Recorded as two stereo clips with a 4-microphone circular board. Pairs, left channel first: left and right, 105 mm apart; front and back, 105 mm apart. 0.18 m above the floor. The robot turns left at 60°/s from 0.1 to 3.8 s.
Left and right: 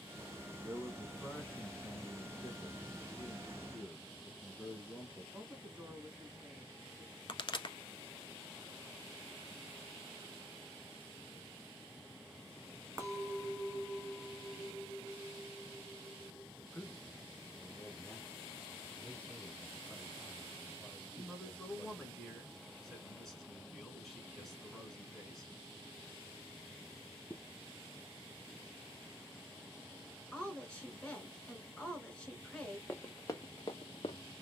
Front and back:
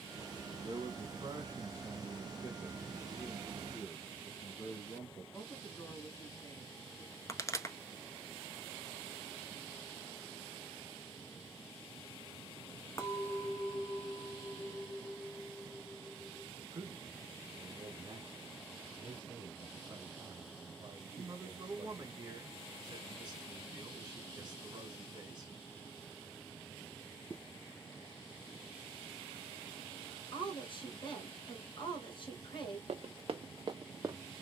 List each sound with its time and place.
0.6 s a man speaking: 155° right, 1.3 m; by 5.2 s 15° left, 1.3 m
5.3 s a woman speaking: 20° right, 1.9 m
7.3 s a pop: 55° left, 0.7 m
13.0 s a clink: 50° right, 0.9 m
16.6 s a man speaking: 160° left, 1.6 m
21.1 s a man speaking: 175° left, 2 m
27.3 s a zipper: 20° left, 0.6 m
30.3 s a woman speaking: 15° left, 2.5 m
32.9 s running footsteps: 155° left, 1.1 m; by 34.2 s 115° left, 1.1 m